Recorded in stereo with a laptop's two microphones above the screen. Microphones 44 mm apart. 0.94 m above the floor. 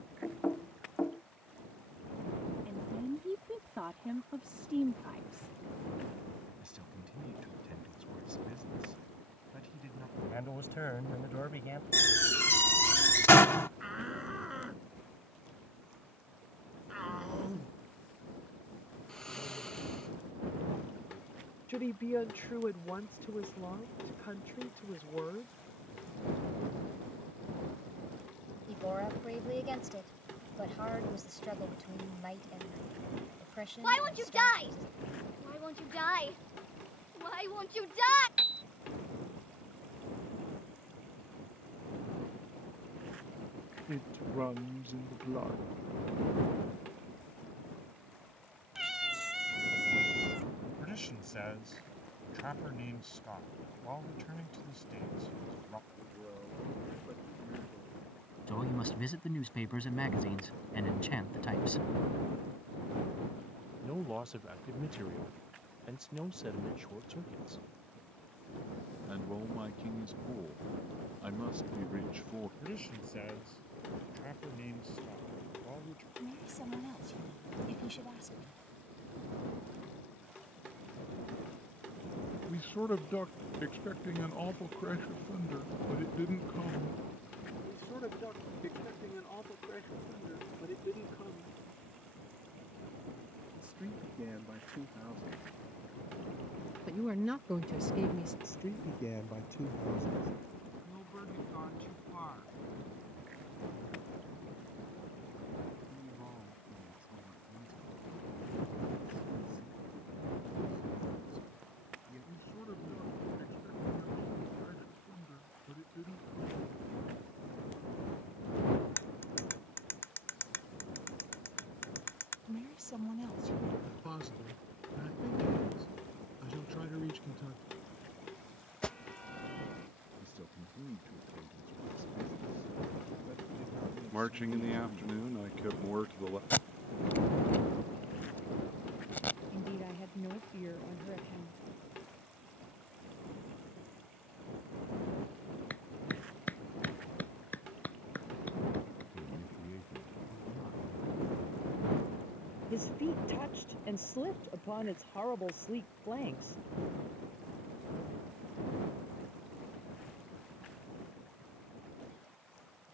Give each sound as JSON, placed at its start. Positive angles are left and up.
{"t": 0.2, "sound": "knocking", "side_deg": 55}
{"t": 2.6, "sound": "a woman speaking", "side_deg": -25}
{"t": 6.6, "sound": "a man speaking", "side_deg": -25}
{"t": 10.2, "sound": "a man speaking", "side_deg": 75}
{"t": 11.9, "sound": "a door slam", "side_deg": 75}
{"t": 13.8, "sound": "a shout", "side_deg": -15}
{"t": 19.1, "sound": "snoring", "side_deg": 15}
{"t": 21.7, "sound": "a woman speaking", "side_deg": 50}
{"t": 28.7, "sound": "a woman speaking", "side_deg": -10}
{"t": 33.8, "sound": "a shout", "side_deg": 35}
{"t": 38.4, "sound": "a piano", "side_deg": -25}
{"t": 43.9, "sound": "a woman speaking", "side_deg": -50}
{"t": 48.8, "sound": "a cat meowing", "side_deg": -10}
{"t": 50.8, "sound": "a man speaking", "side_deg": 15}
{"t": 55.9, "sound": "a man speaking", "side_deg": -50}
{"t": 58.5, "sound": "a man speaking", "side_deg": 30}
{"t": 63.8, "sound": "a man speaking", "side_deg": -15}
{"t": 69.1, "sound": "a man speaking", "side_deg": -25}
{"t": 72.6, "sound": "a man speaking", "side_deg": 20}
{"t": 76.2, "sound": "a woman speaking", "side_deg": -5}
{"t": 82.5, "sound": "a man speaking", "side_deg": 45}
{"t": 87.7, "sound": "a man speaking", "side_deg": 75}
{"t": 93.6, "sound": "a man speaking", "side_deg": -35}
{"t": 96.9, "sound": "a woman speaking", "side_deg": -15}
{"t": 98.4, "sound": "a man speaking", "side_deg": 80}
{"t": 100.8, "sound": "a woman speaking", "side_deg": 35}
{"t": 105.9, "sound": "a man speaking", "side_deg": -30}
{"t": 112.2, "sound": "a man speaking", "side_deg": 85}
{"t": 119.0, "sound": "cutlery clinking", "side_deg": 65}
{"t": 122.5, "sound": "a woman speaking", "side_deg": -10}
{"t": 123.8, "sound": "a man speaking", "side_deg": -15}
{"t": 128.8, "sound": "an alarm", "side_deg": 25}
{"t": 130.2, "sound": "a man speaking", "side_deg": -50}
{"t": 134.1, "sound": "a man speaking", "side_deg": -20}
{"t": 136.5, "sound": "tape being pulled", "side_deg": 45}
{"t": 139.5, "sound": "a woman speaking", "side_deg": 45}
{"t": 145.7, "sound": "a clap", "side_deg": 45}
{"t": 149.1, "sound": "a man speaking", "side_deg": 85}
{"t": 152.7, "sound": "a woman speaking", "side_deg": 60}